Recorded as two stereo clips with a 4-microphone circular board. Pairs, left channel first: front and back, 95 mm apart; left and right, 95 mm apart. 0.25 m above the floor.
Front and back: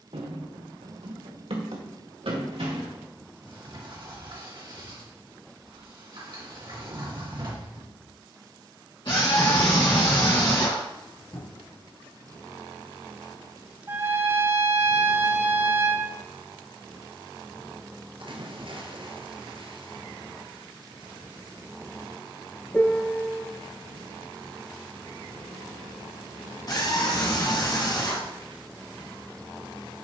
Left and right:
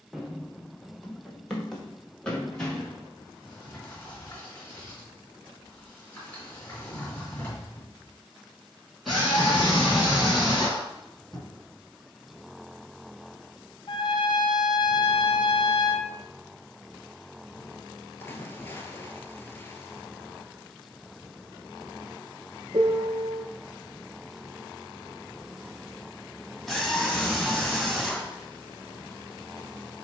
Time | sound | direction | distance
0.1 | running footsteps | 175° right | 1.5 m
3.2 | a sliding door | 165° left | 3 m
9.1 | a scream | 5° right | 2.5 m
11.3 | a cupboard door | 25° left | 1.9 m
13.9 | a trumpet | 115° left | 0.5 m
18.2 | a splash | 155° left | 1.1 m
22.7 | a piano | 70° right | 0.7 m
26.7 | a scream | straight ahead | 2 m